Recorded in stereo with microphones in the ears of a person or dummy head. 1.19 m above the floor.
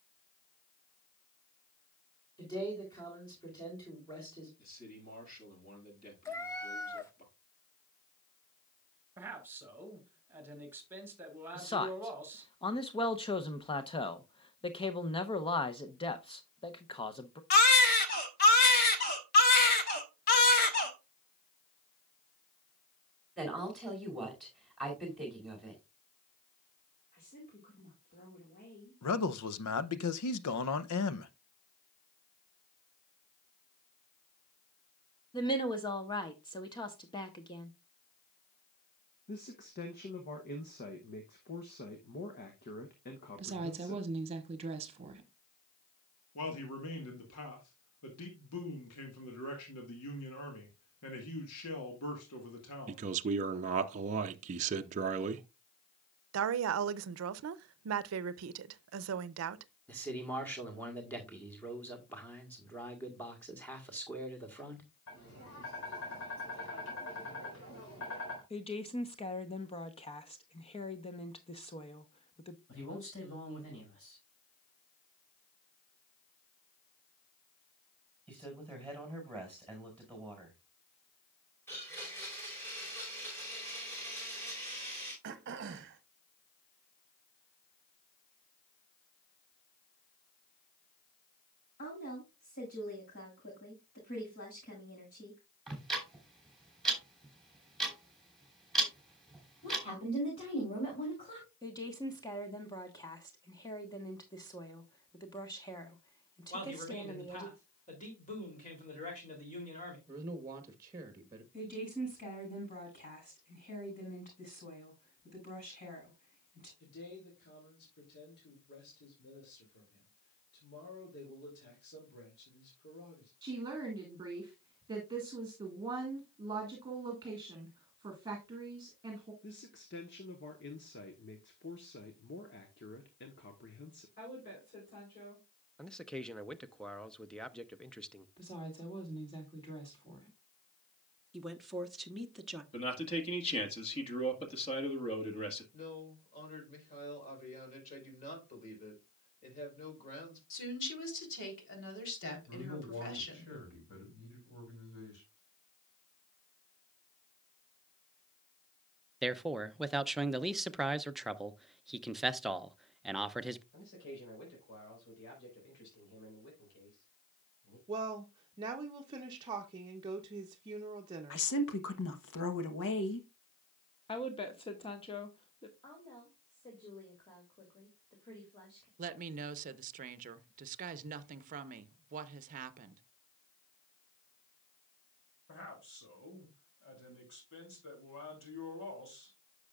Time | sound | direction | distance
2.4 | a man speaking | 15° left (ahead or behind) | 3 m
4.6 | a man speaking | 40° left (ahead or behind) | 6 m
6.2 | a cat meowing | 15° left (ahead or behind) | 0.8 m
9.2 | a man speaking | 15° right (ahead or behind) | 1.7 m
11.6 | a man speaking | 20° left (ahead or behind) | 0.8 m
17.5 | a baby crying | 45° left (ahead or behind) | 0.9 m
23.4 | a woman speaking | 5° right (ahead or behind) | 2.5 m
27.1 | a woman speaking | 40° left (ahead or behind) | 2 m
29.0 | a man speaking | 80° left | 0.6 m
35.3 | a woman speaking | 20° left (ahead or behind) | 0.9 m
39.3 | a man speaking | 45° left (ahead or behind) | 0.9 m
43.4 | a woman speaking | 35° right (ahead or behind) | 1.1 m
46.4 | a man speaking | 75° left (ahead or behind) | 1.6 m
52.9 | a man speaking | 40° right (ahead or behind) | 0.5 m
56.3 | a woman speaking | 80° right | 0.6 m
59.9 | a man speaking | 5° left (ahead or behind) | 1.5 m
65.1 | tapping | 70° left (ahead or behind) | 4 m
68.5 | a woman speaking | 25° left (ahead or behind) | 0.9 m
72.7 | a man speaking | 60° left (ahead or behind) | 5.5 m
78.3 | a man speaking | 5° left (ahead or behind) | 4.5 m
81.7 | a blender | 10° left (ahead or behind) | 4.5 m
85.2 | throat clearing | 55° right (ahead or behind) | 0.9 m
91.8 | a woman speaking | 50° left (ahead or behind) | 6 m
95.7 | ticking | 5° right (ahead or behind) | 3 m
99.6 | a woman speaking | 35° left (ahead or behind) | 4.5 m
101.6 | a woman speaking | 15° left (ahead or behind) | 1.4 m
106.5 | a man speaking | 35° left (ahead or behind) | 3 m
110.1 | a man speaking | 20° right (ahead or behind) | 1.2 m
111.5 | a woman speaking | 40° left (ahead or behind) | 6 m
116.8 | a man speaking | 50° left (ahead or behind) | 3 m
123.4 | a woman speaking | 25° right (ahead or behind) | 1.8 m
129.4 | a man speaking | 50° left (ahead or behind) | 1.0 m
134.2 | a woman speaking | 45° left (ahead or behind) | 4 m
135.8 | a man speaking | 5° left (ahead or behind) | 0.6 m
138.4 | a woman speaking | 25° left (ahead or behind) | 2.5 m
141.3 | a woman speaking | centre (ahead or behind) | 0.9 m
142.7 | a man speaking | 25° left (ahead or behind) | 1.7 m
145.7 | a man speaking | 35° left (ahead or behind) | 4 m
150.5 | a woman speaking | 60° left (ahead or behind) | 3.5 m
152.5 | a man speaking | 60° left (ahead or behind) | 6 m
159.2 | a man speaking | 5° right (ahead or behind) | 0.6 m
163.7 | a man speaking | 60° left (ahead or behind) | 4 m
167.9 | a woman speaking | 25° right (ahead or behind) | 0.8 m
171.3 | a woman speaking | 65° left (ahead or behind) | 1.1 m
174.1 | a woman speaking | 25° left (ahead or behind) | 1.1 m
175.8 | a woman speaking | 15° left (ahead or behind) | 2.5 m
179.0 | a woman speaking | 45° right (ahead or behind) | 0.7 m
185.5 | a man speaking | 60° left (ahead or behind) | 3 m